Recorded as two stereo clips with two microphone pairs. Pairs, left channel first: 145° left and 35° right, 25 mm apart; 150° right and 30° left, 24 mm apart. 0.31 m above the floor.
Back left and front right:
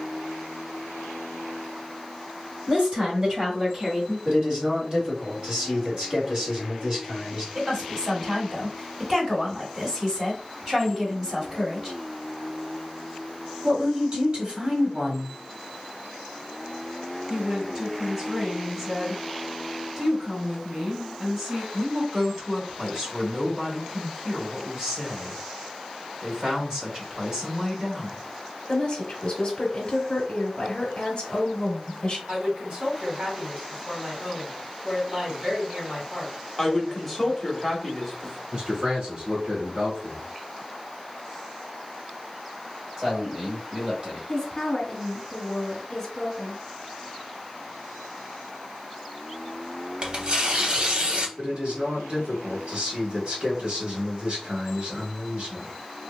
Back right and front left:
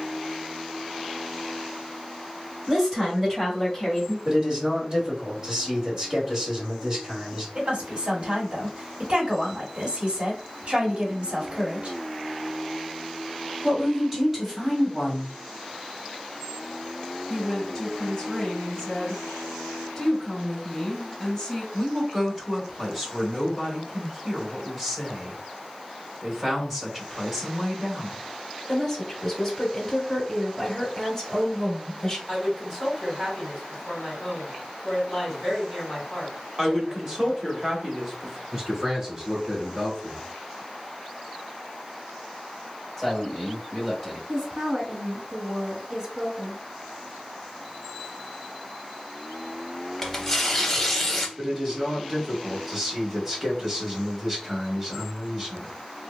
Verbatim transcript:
This time the traveler carried... But it is not difficult to see that skepticism of this kind is... It must be some time, though. It can't go on like this, he said, trying to give himself courage. What will you do to find one? He went to Prince Rain and said, "Do come with me and see." "We will go to a place where nobody can hear what we say." They found such a place and lay down. The message was whispered into her ear by her aunt's own woman. As she, "I would consult your happiness before my own, for it lies very near my heart." "I would consult your happiness before..." Mister Francis looked at him doubtfully. Silently, we looked at it. His power in the world is broken. But it is not difficult to see that skepticism of this kind is unreasonable.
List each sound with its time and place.
2.7 s a woman speaking: 35° right, 1.9 m; by 4.2 s 90° right, 1.9 m
4.2 s a man speaking: 10° right, 1.4 m
7.5 s a woman speaking: 20° left, 1.2 m
13.6 s a woman speaking: 50° right, 1.3 m
17.3 s a woman speaking: 95° right, 1.4 m
21.7 s a woman speaking: 55° right, 1.3 m
28.7 s a woman speaking: 160° left, 1.0 m
32.3 s a woman speaking: 35° right, 1.9 m
36.6 s a woman speaking: 65° left, 0.9 m
38.5 s a man speaking: 35° right, 2.0 m
43.0 s a man speaking: 50° right, 1.6 m
44.3 s a woman speaking: 80° left, 1.2 m
50.0 s tearing paper: 70° right, 0.6 m
51.4 s a man speaking: 50° right, 1.3 m